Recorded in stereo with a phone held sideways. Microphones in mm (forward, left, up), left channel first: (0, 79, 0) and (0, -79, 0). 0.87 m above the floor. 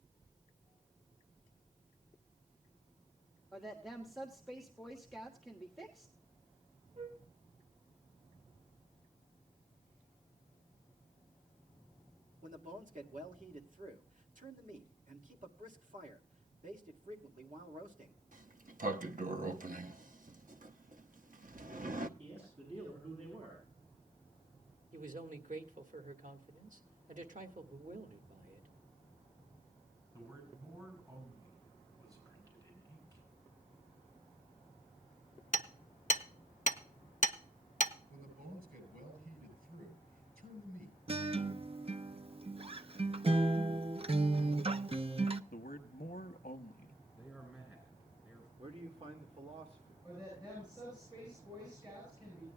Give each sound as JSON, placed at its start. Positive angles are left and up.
{"t": 3.5, "sound": "a woman speaking", "side_deg": 0, "distance_m": 1.4}
{"t": 7.0, "sound": "a flute", "side_deg": -40, "distance_m": 1.4}
{"t": 12.4, "sound": "a man speaking", "side_deg": -60, "distance_m": 2.0}
{"t": 18.3, "sound": "a sliding door", "side_deg": -65, "distance_m": 0.9}
{"t": 22.2, "sound": "a man speaking", "side_deg": -40, "distance_m": 6.0}
{"t": 24.9, "sound": "a man speaking", "side_deg": -60, "distance_m": 1.7}
{"t": 30.1, "sound": "a man speaking", "side_deg": -25, "distance_m": 7.5}
{"t": 35.5, "sound": "hammering", "side_deg": 55, "distance_m": 0.8}
{"t": 38.1, "sound": "a man speaking", "side_deg": -75, "distance_m": 8.5}
{"t": 41.1, "sound": "a guitar", "side_deg": -40, "distance_m": 0.7}
{"t": 45.5, "sound": "a man speaking", "side_deg": 70, "distance_m": 0.9}
{"t": 47.1, "sound": "a man speaking", "side_deg": -10, "distance_m": 4.5}
{"t": 48.6, "sound": "a man speaking", "side_deg": -40, "distance_m": 2.0}
{"t": 50.0, "sound": "a woman speaking", "side_deg": -25, "distance_m": 8.5}